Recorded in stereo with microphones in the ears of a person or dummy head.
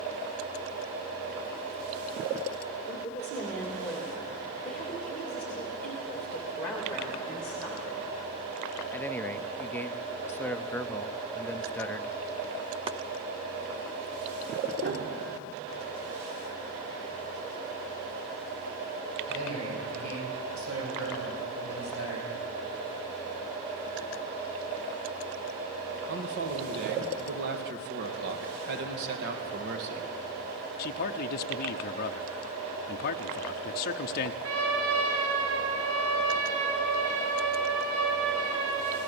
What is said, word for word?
At any rate, he gave a sort of gurgle and then stuttered. On the following day, a little after four o'clock, Adam set out for Mercy. She partly disbelieved her brother, and partly thought that circumstance...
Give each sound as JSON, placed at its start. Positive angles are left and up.
{"t": 2.9, "sound": "a woman speaking", "side_deg": 10, "distance_m": 2.5}
{"t": 8.9, "sound": "a man speaking", "side_deg": 10, "distance_m": 0.7}
{"t": 12.9, "sound": "chopping", "side_deg": -25, "distance_m": 0.7}
{"t": 14.8, "sound": "a piano", "side_deg": -50, "distance_m": 2.0}
{"t": 19.3, "sound": "a man speaking", "side_deg": -85, "distance_m": 7.0}
{"t": 26.1, "sound": "a man speaking", "side_deg": -60, "distance_m": 2.0}
{"t": 30.8, "sound": "a man speaking", "side_deg": 50, "distance_m": 0.5}
{"t": 34.4, "sound": "a trumpet", "side_deg": -70, "distance_m": 6.0}